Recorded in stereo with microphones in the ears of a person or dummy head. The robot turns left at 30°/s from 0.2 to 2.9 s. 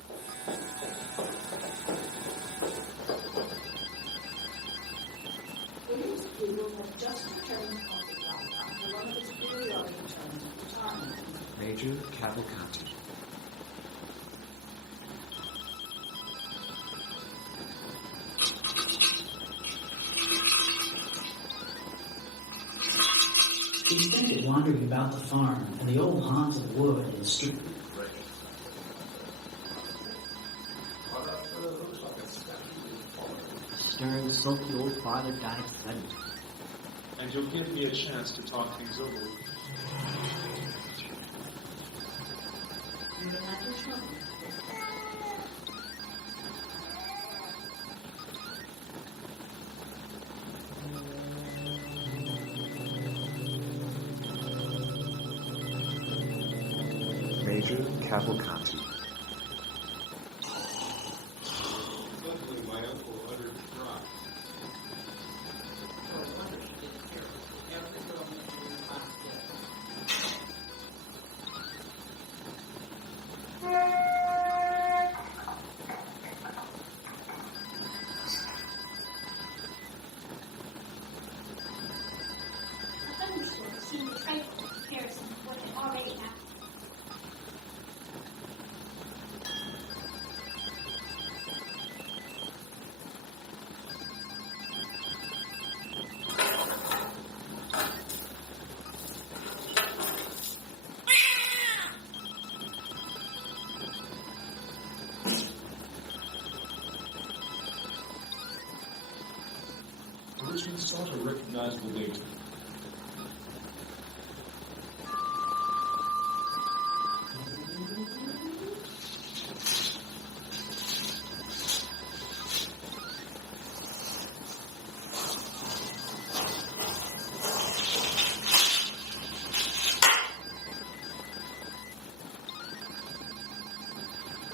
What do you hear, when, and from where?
0.1 s running footsteps: 30° right (ahead or behind), 2.5 m; by 3.4 s 60° left (ahead or behind), 2.5 m
5.9 s a woman speaking: 45° left (ahead or behind), 4 m
11.6 s a man speaking: 55° left (ahead or behind), 0.6 m
18.4 s a rattle: 10° left (ahead or behind), 0.9 m
23.9 s a man speaking: 40° left (ahead or behind), 4 m
27.6 s a man speaking: 25° left (ahead or behind), 1.6 m
33.7 s a man speaking: 10° right (ahead or behind), 0.5 m
37.2 s a man speaking: 20° left (ahead or behind), 1.4 m
39.4 s a sliding door: 35° left (ahead or behind), 4 m
43.2 s a woman speaking: 5° right (ahead or behind), 3 m
44.5 s a cat meowing: 10° left (ahead or behind), 2.5 m
50.7 s singing: 25° right (ahead or behind), 4 m
57.4 s a man speaking: 15° right (ahead or behind), 0.5 m
60.4 s snoring: 85° left, 2 m
62.2 s a man speaking: 10° left (ahead or behind), 4 m
66.1 s a woman speaking: 60° right (ahead or behind), 1.0 m
70.1 s writing: 85° left, 2.5 m
73.6 s a flute: 25° right (ahead or behind), 1.2 m
75.1 s typing on a keyboard: 40° left (ahead or behind), 2.5 m
78.2 s whispering: centre (ahead or behind), 3 m
83.0 s a woman speaking: 15° right (ahead or behind), 4 m
89.4 s a chime: 45° left (ahead or behind), 2 m
96.3 s a rattle: 55° left (ahead or behind), 0.7 m
101.1 s a baby crying: 40° right (ahead or behind), 0.5 m
105.2 s a snare drum: 15° left (ahead or behind), 1.8 m
110.4 s a man speaking: 30° right (ahead or behind), 1.3 m
115.0 s a flute: 15° left (ahead or behind), 1.5 m
117.3 s a whoosh: 20° right (ahead or behind), 1.8 m
118.8 s tearing paper: 50° left (ahead or behind), 1.7 m
123.5 s footsteps: 25° right (ahead or behind), 3 m; by 128.6 s 30° left (ahead or behind), 3 m
127.6 s tearing paper: 5° right (ahead or behind), 2 m
130.0 s a clap: 75° left (ahead or behind), 0.8 m